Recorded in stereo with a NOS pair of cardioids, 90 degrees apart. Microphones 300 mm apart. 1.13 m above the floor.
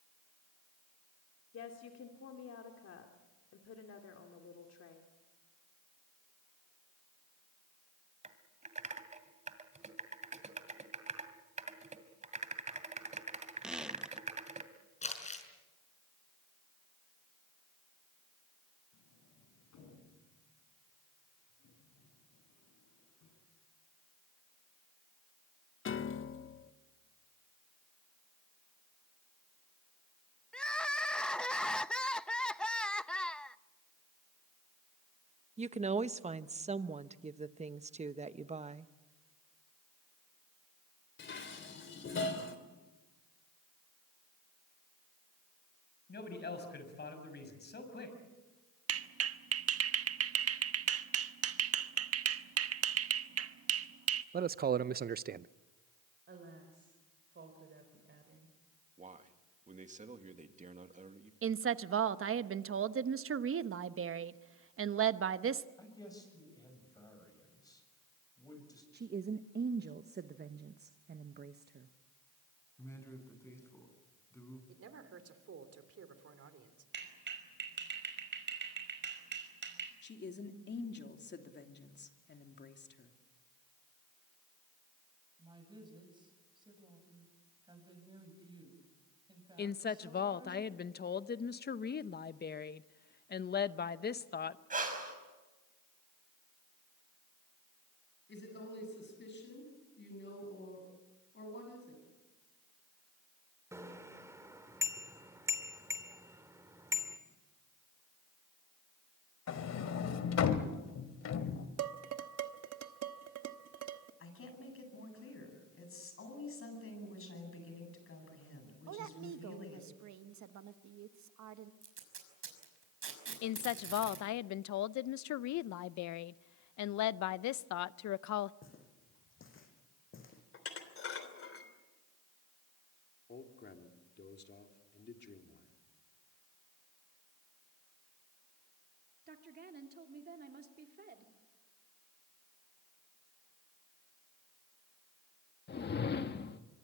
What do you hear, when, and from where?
1.5 s a woman speaking: 55° left, 2.5 m
8.2 s typing on a keyboard: 25° right, 2.5 m
13.6 s a squeak: 5° right, 0.7 m
15.0 s crumpling: 25° left, 5.5 m
18.9 s a sliding door: 70° left, 8 m
25.9 s a piano: 45° left, 1.2 m
30.5 s crying: 5° left, 0.6 m
35.6 s a woman speaking: 20° right, 1.0 m
41.2 s dishes clattering: 40° left, 3.5 m
46.1 s a man speaking: 35° left, 6 m
48.9 s a clap: 50° right, 1.2 m
54.3 s a man speaking: 30° right, 0.6 m
56.3 s a woman speaking: 35° right, 4.5 m
59.0 s a man speaking: 25° right, 2 m
61.4 s a woman speaking: 45° right, 1.1 m
65.8 s a man speaking: 10° left, 8 m
68.9 s a woman speaking: 35° right, 1.1 m
72.8 s a man speaking: 10° left, 9 m
74.7 s a man speaking: 50° right, 3.5 m
76.9 s a clap: 35° right, 5.5 m
80.0 s a woman speaking: 35° left, 3 m
85.4 s a woman speaking: 15° right, 8.5 m
89.6 s a woman speaking: 35° left, 0.9 m
94.7 s breathing: 25° right, 6 m
98.3 s a woman speaking: 35° left, 7.5 m
103.7 s a bicycle bell: 10° right, 2.5 m
109.5 s a sliding door: 60° left, 2 m
111.8 s dishes clattering: 60° right, 1.3 m
114.2 s a woman speaking: 45° left, 9 m
118.9 s a woman speaking: 70° right, 1.6 m
121.8 s tape being pulled: 45° right, 6 m
123.4 s a woman speaking: 70° left, 0.6 m
128.6 s footsteps: 45° left, 4 m
130.5 s dishes clattering: 45° left, 3 m
133.3 s a man speaking: 35° left, 3 m
139.3 s a woman speaking: 35° right, 3 m
145.7 s a whoosh: 35° left, 1.2 m